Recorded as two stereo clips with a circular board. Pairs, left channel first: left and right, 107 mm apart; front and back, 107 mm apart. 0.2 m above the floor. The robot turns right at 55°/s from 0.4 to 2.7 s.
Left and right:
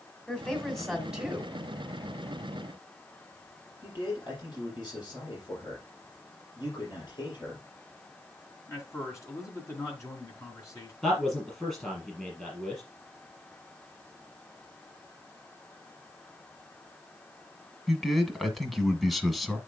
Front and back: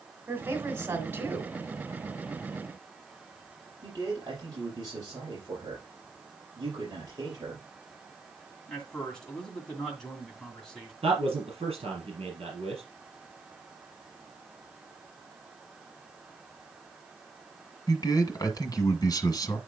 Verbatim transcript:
Her favorite son, too. You did? I think you would be so sorry for her. You could not hate her. At first, Elizabeth did not join the conversation. That wasn't the first time he'd made that wish. You did? I think you would be so sorry.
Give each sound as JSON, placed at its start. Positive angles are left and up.
{"t": 0.3, "sound": "a woman speaking", "azimuth_deg": 155, "distance_m": 1.7}
{"t": 3.8, "sound": "a man speaking", "azimuth_deg": 135, "distance_m": 5.5}
{"t": 8.7, "sound": "a man speaking", "azimuth_deg": 80, "distance_m": 1.8}
{"t": 11.0, "sound": "a man speaking", "azimuth_deg": 170, "distance_m": 3.5}
{"t": 17.9, "sound": "a man speaking", "azimuth_deg": 0, "distance_m": 1.4}